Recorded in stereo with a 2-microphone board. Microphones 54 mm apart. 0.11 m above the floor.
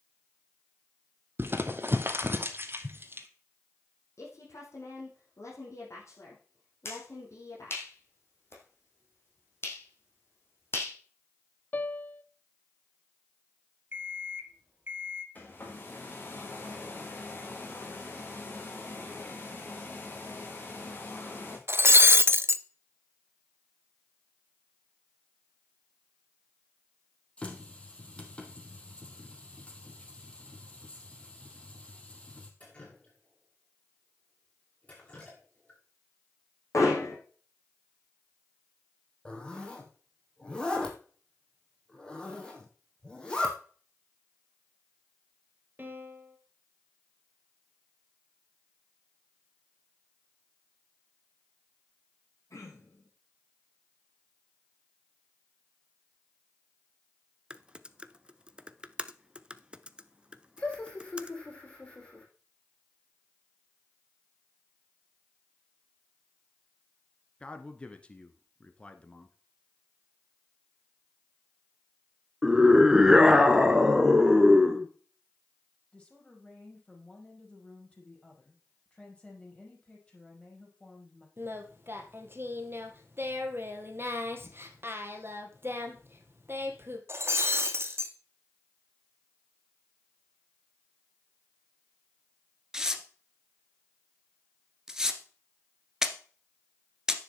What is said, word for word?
If you trust a man, let him be a bachelor. Let him be a bachelor. God will give it to you, replied the monk. Disorder reigned from one end of the room to the other, transcending any picture I may have formed. My Luca and Tino, they're really nice. I love them. They poop.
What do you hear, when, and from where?
1.4 s crumpling: 45° right (ahead or behind), 1.3 m
4.2 s a woman speaking: 65° left (ahead or behind), 5 m
6.8 s a finger snap: 50° left (ahead or behind), 4 m
11.7 s a piano: 35° left (ahead or behind), 0.5 m
13.9 s an alarm clock: 40° right (ahead or behind), 1.9 m
15.3 s a hair dryer: 35° left (ahead or behind), 3 m
21.7 s breaking glass: 45° right (ahead or behind), 0.5 m
27.4 s a running tap: 20° left (ahead or behind), 3 m
32.6 s dripping: 25° left (ahead or behind), 6 m
36.7 s hammering: 70° left (ahead or behind), 5 m
39.2 s a zipper: 15° left (ahead or behind), 3 m
45.8 s a piano: 35° right (ahead or behind), 2 m
52.5 s throat clearing: 65° left (ahead or behind), 6.5 m
57.5 s typing on a keyboard: 20° right (ahead or behind), 0.6 m
60.6 s laughter: 25° left (ahead or behind), 6.5 m
67.4 s a man speaking: 20° left (ahead or behind), 1.3 m
72.4 s a scream: 10° right (ahead or behind), 1.6 m
75.9 s a woman speaking: 20° left (ahead or behind), 4.5 m
81.4 s singing: 45° right (ahead or behind), 1.9 m
87.1 s breaking glass: 50° right (ahead or behind), 2 m
92.7 s tearing paper: 10° right (ahead or behind), 1.3 m